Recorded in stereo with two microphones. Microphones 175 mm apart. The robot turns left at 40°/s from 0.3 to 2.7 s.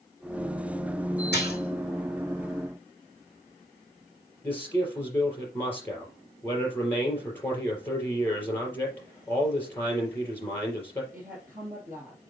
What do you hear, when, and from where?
1.3 s a splash: 75° left (ahead or behind), 3 m; by 1.7 s 60° left (ahead or behind), 3 m
4.4 s a man speaking: 10° left (ahead or behind), 4 m
11.1 s a woman speaking: 10° right (ahead or behind), 3 m